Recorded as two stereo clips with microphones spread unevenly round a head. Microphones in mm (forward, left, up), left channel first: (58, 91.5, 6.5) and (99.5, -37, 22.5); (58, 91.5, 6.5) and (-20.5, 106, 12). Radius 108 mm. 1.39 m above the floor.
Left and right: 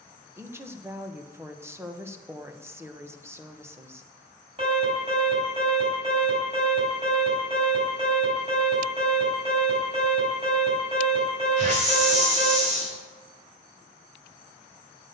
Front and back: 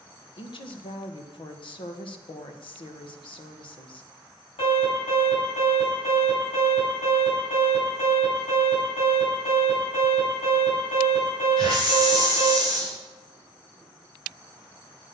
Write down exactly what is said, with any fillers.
Each is valued for its service or its series of services.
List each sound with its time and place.
0.4 s a woman speaking: 5° left, 1.6 m
4.6 s an alarm: 30° right, 6 m
11.6 s a hiss: 40° right, 3.5 m